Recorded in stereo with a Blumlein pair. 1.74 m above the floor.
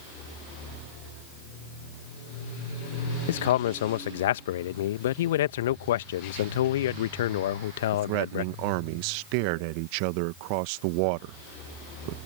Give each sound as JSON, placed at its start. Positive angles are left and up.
{"t": 3.3, "sound": "a man speaking", "azimuth_deg": 60}
{"t": 7.9, "sound": "a man speaking", "azimuth_deg": -45}